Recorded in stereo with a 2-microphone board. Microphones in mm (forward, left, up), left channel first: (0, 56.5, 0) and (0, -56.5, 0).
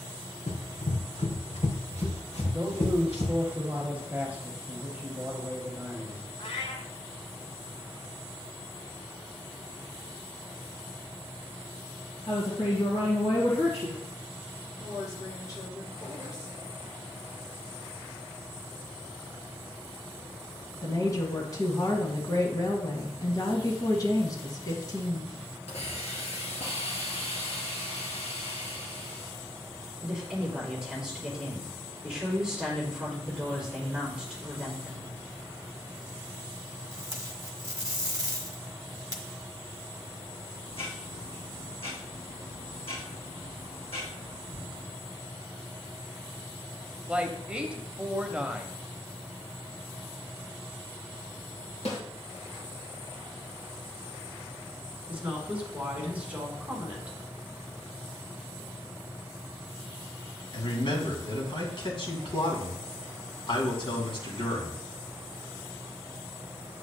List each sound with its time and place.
0.5 s running footsteps: 80° left, 2.5 m; by 3.4 s 75° left (ahead or behind), 4 m
2.5 s a man speaking: 15° right (ahead or behind), 1.2 m
6.4 s a cat meowing: 60° left (ahead or behind), 0.8 m
12.3 s a woman speaking: 65° left (ahead or behind), 2 m
14.8 s a woman speaking: 30° left (ahead or behind), 5 m
20.8 s a woman speaking: 35° left (ahead or behind), 2.5 m
25.7 s a hiss: 65° left (ahead or behind), 2.5 m
30.0 s a woman speaking: 5° right (ahead or behind), 5 m
36.9 s tape being pulled: 30° right (ahead or behind), 1.2 m
40.7 s ticking: 55° left (ahead or behind), 3 m
47.1 s a woman speaking: 10° right (ahead or behind), 0.9 m
51.9 s a snare drum: 70° left (ahead or behind), 3.5 m
55.1 s a woman speaking: 15° right (ahead or behind), 2.5 m
60.5 s a man speaking: 50° left (ahead or behind), 2.5 m